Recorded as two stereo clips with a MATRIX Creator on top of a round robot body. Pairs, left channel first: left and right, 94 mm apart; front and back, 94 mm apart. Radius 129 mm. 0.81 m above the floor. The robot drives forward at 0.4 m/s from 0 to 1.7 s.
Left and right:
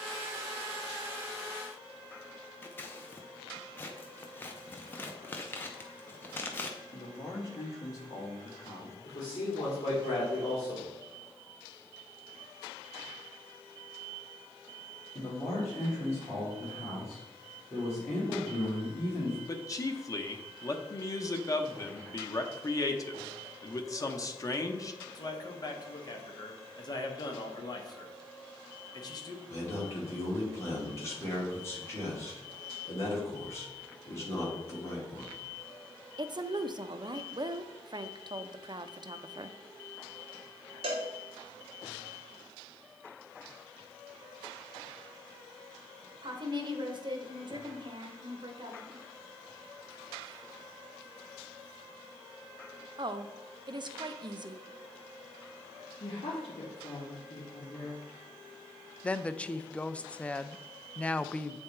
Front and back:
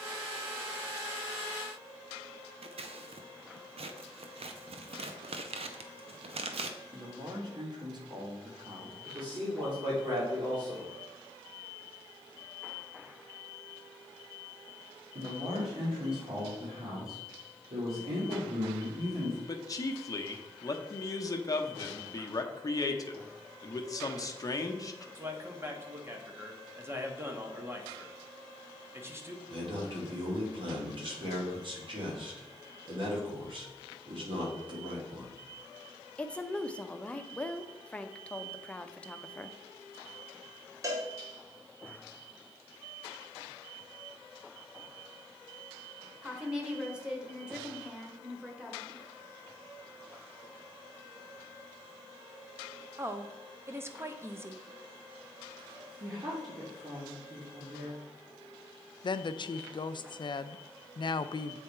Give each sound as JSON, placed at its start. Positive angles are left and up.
{"t": 2.6, "sound": "scissors", "azimuth_deg": 160, "distance_m": 0.6}
{"t": 6.9, "sound": "a man speaking", "azimuth_deg": 140, "distance_m": 1.9}
{"t": 9.1, "sound": "a man speaking", "azimuth_deg": 140, "distance_m": 2.5}
{"t": 15.2, "sound": "a man speaking", "azimuth_deg": 155, "distance_m": 2.0}
{"t": 19.5, "sound": "a man speaking", "azimuth_deg": 45, "distance_m": 0.9}
{"t": 25.1, "sound": "a man speaking", "azimuth_deg": 120, "distance_m": 1.3}
{"t": 29.5, "sound": "a man speaking", "azimuth_deg": 150, "distance_m": 2.5}
{"t": 36.2, "sound": "a woman speaking", "azimuth_deg": -75, "distance_m": 0.6}
{"t": 40.8, "sound": "a cowbell", "azimuth_deg": -120, "distance_m": 0.7}
{"t": 46.2, "sound": "a woman speaking", "azimuth_deg": -100, "distance_m": 1.4}
{"t": 53.0, "sound": "a woman speaking", "azimuth_deg": -120, "distance_m": 0.6}
{"t": 56.0, "sound": "a woman speaking", "azimuth_deg": 130, "distance_m": 1.6}
{"t": 59.0, "sound": "a woman speaking", "azimuth_deg": 15, "distance_m": 0.5}